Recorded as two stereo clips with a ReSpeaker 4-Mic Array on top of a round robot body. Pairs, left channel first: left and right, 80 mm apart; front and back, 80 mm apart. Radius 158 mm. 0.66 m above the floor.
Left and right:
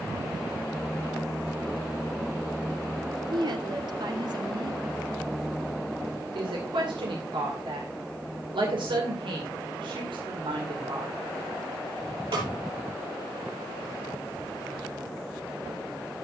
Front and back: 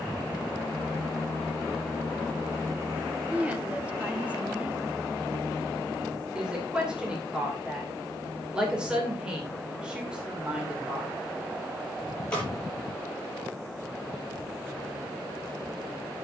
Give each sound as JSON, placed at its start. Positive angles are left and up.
{"t": 3.3, "sound": "a woman speaking", "azimuth_deg": -110, "distance_m": 1.7}
{"t": 6.3, "sound": "a woman speaking", "azimuth_deg": -100, "distance_m": 2.5}
{"t": 12.3, "sound": "a snare drum", "azimuth_deg": -75, "distance_m": 5.5}